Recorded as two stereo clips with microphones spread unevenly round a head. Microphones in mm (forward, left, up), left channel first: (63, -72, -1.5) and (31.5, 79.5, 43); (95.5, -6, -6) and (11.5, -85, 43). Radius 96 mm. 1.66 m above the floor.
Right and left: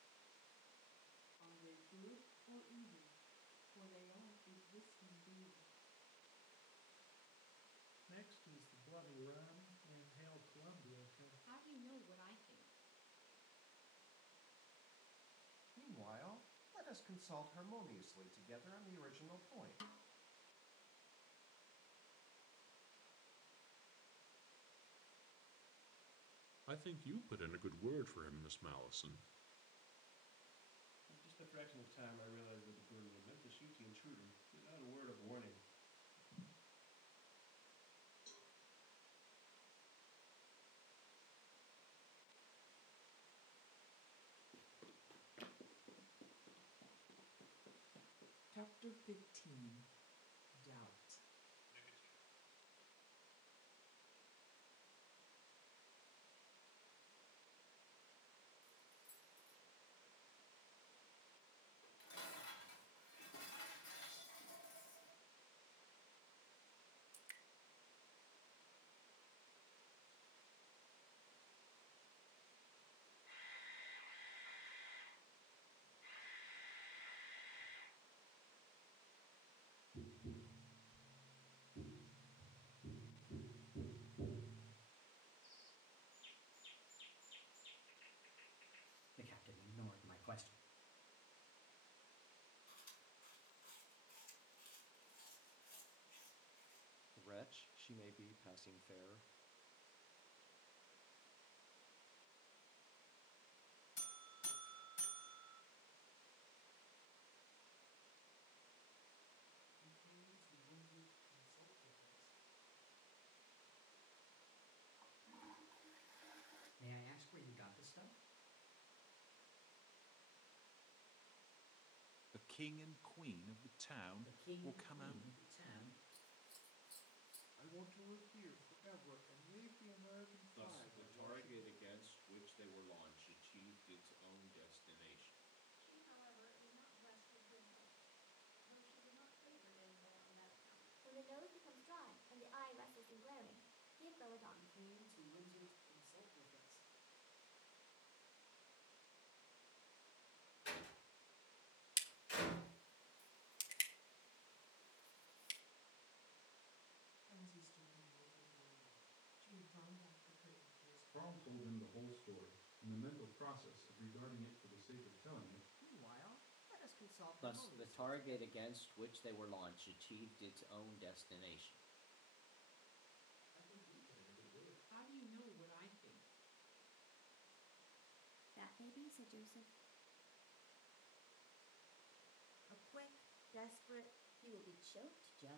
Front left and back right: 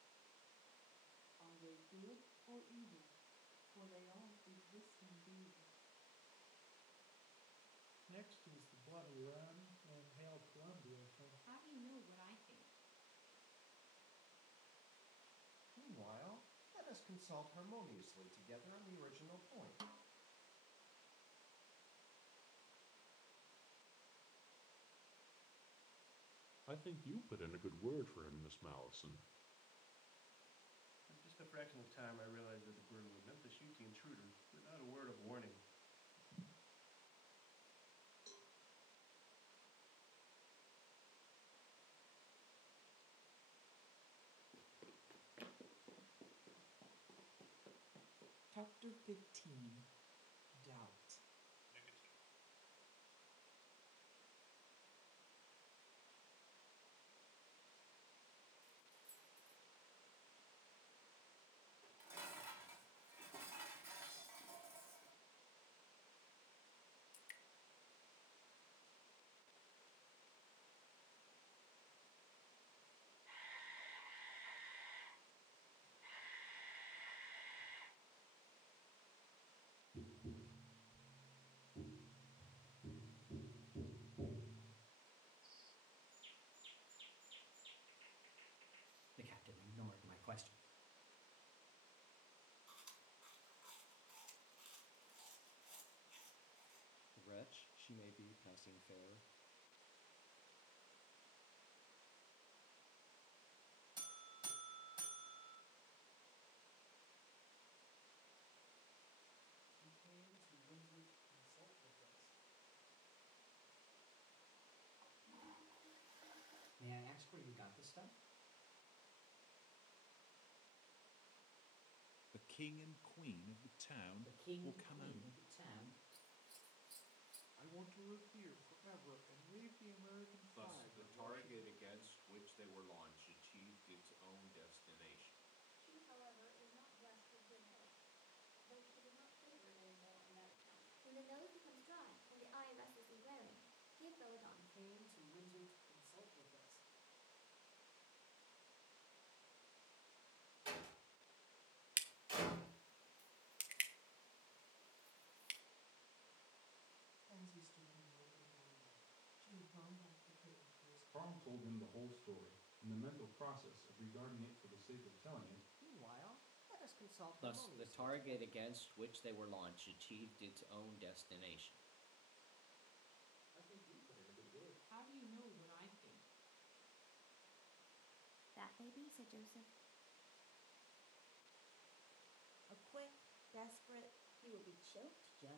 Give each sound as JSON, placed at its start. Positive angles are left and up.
{"t": 1.4, "sound": "a woman speaking", "azimuth_deg": -75, "distance_m": 3.0}
{"t": 8.1, "sound": "a man speaking", "azimuth_deg": -115, "distance_m": 1.9}
{"t": 11.5, "sound": "a woman speaking", "azimuth_deg": -125, "distance_m": 2.5}
{"t": 15.8, "sound": "a man speaking", "azimuth_deg": -175, "distance_m": 1.8}
{"t": 19.8, "sound": "a snare drum", "azimuth_deg": -90, "distance_m": 0.7}
{"t": 26.7, "sound": "a man speaking", "azimuth_deg": 130, "distance_m": 0.5}
{"t": 31.1, "sound": "a man speaking", "azimuth_deg": -35, "distance_m": 2.5}
{"t": 36.3, "sound": "a thud", "azimuth_deg": -90, "distance_m": 3.5}
{"t": 38.3, "sound": "a cowbell", "azimuth_deg": -105, "distance_m": 2.5}
{"t": 44.5, "sound": "running footsteps", "azimuth_deg": 175, "distance_m": 2.0}
{"t": 48.5, "sound": "a woman speaking", "azimuth_deg": -110, "distance_m": 1.5}
{"t": 51.7, "sound": "a man speaking", "azimuth_deg": -60, "distance_m": 7.5}
{"t": 58.6, "sound": "keys jangling", "azimuth_deg": -60, "distance_m": 3.5}
{"t": 61.8, "sound": "dishes clattering", "azimuth_deg": -80, "distance_m": 2.5}
{"t": 67.1, "sound": "dripping", "azimuth_deg": 35, "distance_m": 1.4}
{"t": 73.3, "sound": "a camera shutter", "azimuth_deg": -65, "distance_m": 5.5}
{"t": 79.9, "sound": "tapping", "azimuth_deg": -75, "distance_m": 3.0}
{"t": 85.4, "sound": "a bird", "azimuth_deg": -100, "distance_m": 3.0}
{"t": 89.2, "sound": "a man speaking", "azimuth_deg": -130, "distance_m": 1.6}
{"t": 92.7, "sound": "chewing", "azimuth_deg": -55, "distance_m": 4.5}
{"t": 97.2, "sound": "a man speaking", "azimuth_deg": 20, "distance_m": 0.7}
{"t": 104.0, "sound": "a buzzer", "azimuth_deg": -90, "distance_m": 7.0}
{"t": 109.8, "sound": "a man speaking", "azimuth_deg": -70, "distance_m": 7.5}
{"t": 115.0, "sound": "a toilet flushing", "azimuth_deg": -170, "distance_m": 2.5}
{"t": 116.8, "sound": "a man speaking", "azimuth_deg": -90, "distance_m": 4.0}
{"t": 122.3, "sound": "a man speaking", "azimuth_deg": 20, "distance_m": 0.5}
{"t": 124.2, "sound": "a man speaking", "azimuth_deg": -85, "distance_m": 4.5}
{"t": 126.1, "sound": "scissors", "azimuth_deg": -150, "distance_m": 2.5}
{"t": 127.6, "sound": "a man speaking", "azimuth_deg": -125, "distance_m": 2.5}
{"t": 130.6, "sound": "a man speaking", "azimuth_deg": -65, "distance_m": 3.0}
{"t": 135.8, "sound": "a woman speaking", "azimuth_deg": -90, "distance_m": 5.0}
{"t": 141.0, "sound": "a woman speaking", "azimuth_deg": -160, "distance_m": 2.0}
{"t": 144.5, "sound": "a man speaking", "azimuth_deg": -105, "distance_m": 3.5}
{"t": 150.7, "sound": "a door slam", "azimuth_deg": -95, "distance_m": 5.0}
{"t": 152.0, "sound": "a crack", "azimuth_deg": -155, "distance_m": 0.6}
{"t": 157.3, "sound": "a woman speaking", "azimuth_deg": -95, "distance_m": 6.0}
{"t": 161.1, "sound": "a man speaking", "azimuth_deg": -110, "distance_m": 2.0}
{"t": 165.8, "sound": "a man speaking", "azimuth_deg": -85, "distance_m": 1.2}
{"t": 167.4, "sound": "a man speaking", "azimuth_deg": -150, "distance_m": 0.8}
{"t": 173.5, "sound": "a man speaking", "azimuth_deg": -90, "distance_m": 5.5}
{"t": 174.9, "sound": "a woman speaking", "azimuth_deg": -95, "distance_m": 3.0}
{"t": 178.6, "sound": "a woman speaking", "azimuth_deg": -45, "distance_m": 1.9}
{"t": 182.7, "sound": "a woman speaking", "azimuth_deg": -100, "distance_m": 1.5}
{"t": 184.4, "sound": "a woman speaking", "azimuth_deg": 170, "distance_m": 1.0}